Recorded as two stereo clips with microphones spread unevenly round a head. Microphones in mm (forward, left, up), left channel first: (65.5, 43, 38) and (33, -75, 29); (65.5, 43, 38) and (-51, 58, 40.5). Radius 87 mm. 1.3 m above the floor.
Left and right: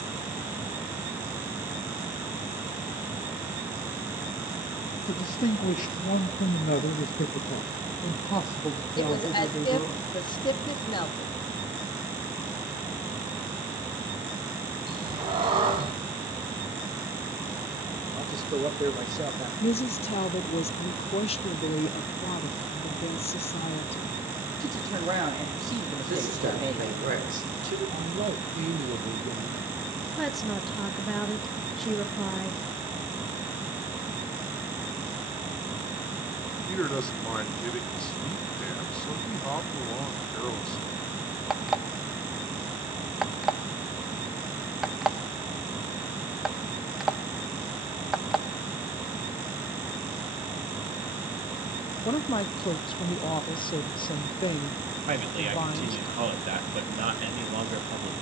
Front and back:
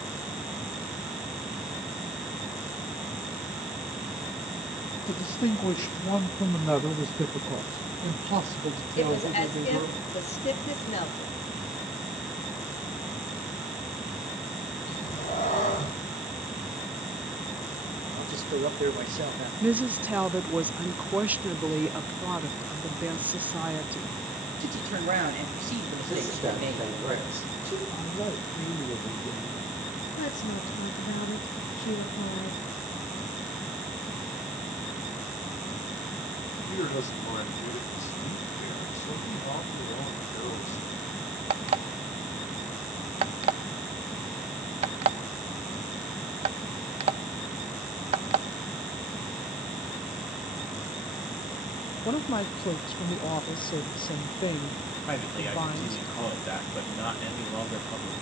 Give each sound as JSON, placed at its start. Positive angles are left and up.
{"t": 5.0, "sound": "a man speaking", "azimuth_deg": 40, "distance_m": 2.0}
{"t": 9.0, "sound": "a woman speaking", "azimuth_deg": 20, "distance_m": 1.8}
{"t": 14.9, "sound": "a cat meowing", "azimuth_deg": -60, "distance_m": 3.5}
{"t": 18.1, "sound": "a man speaking", "azimuth_deg": -175, "distance_m": 1.6}
{"t": 19.6, "sound": "a woman speaking", "azimuth_deg": 95, "distance_m": 0.6}
{"t": 24.6, "sound": "a man speaking", "azimuth_deg": -170, "distance_m": 3.0}
{"t": 26.1, "sound": "a man speaking", "azimuth_deg": -115, "distance_m": 5.0}
{"t": 27.9, "sound": "a man speaking", "azimuth_deg": -80, "distance_m": 2.0}
{"t": 30.2, "sound": "a woman speaking", "azimuth_deg": -15, "distance_m": 1.3}
{"t": 36.7, "sound": "a man speaking", "azimuth_deg": -10, "distance_m": 1.6}
{"t": 41.5, "sound": "an alarm clock", "azimuth_deg": 165, "distance_m": 0.6}
{"t": 52.0, "sound": "a woman speaking", "azimuth_deg": 30, "distance_m": 0.7}
{"t": 55.1, "sound": "a man speaking", "azimuth_deg": -90, "distance_m": 2.5}